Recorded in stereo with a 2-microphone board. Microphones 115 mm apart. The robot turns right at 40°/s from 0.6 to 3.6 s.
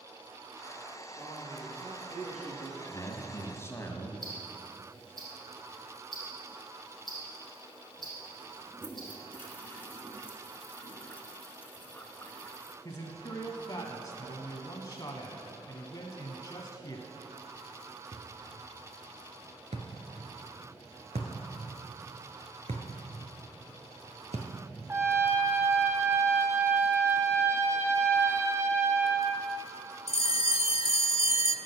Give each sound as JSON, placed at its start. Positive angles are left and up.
{"t": 1.2, "sound": "a man speaking", "azimuth_deg": -145, "distance_m": 5.5}
{"t": 2.9, "sound": "a man speaking", "side_deg": 30, "distance_m": 1.6}
{"t": 4.2, "sound": "ticking", "side_deg": 0, "distance_m": 5.5}
{"t": 8.7, "sound": "a toilet flushing", "side_deg": 15, "distance_m": 1.3}
{"t": 12.8, "sound": "a man speaking", "side_deg": 30, "distance_m": 1.3}
{"t": 18.1, "sound": "a thud", "side_deg": -70, "distance_m": 1.8}
{"t": 24.9, "sound": "a trumpet", "side_deg": -20, "distance_m": 1.4}
{"t": 30.1, "sound": "a bell", "side_deg": 60, "distance_m": 0.6}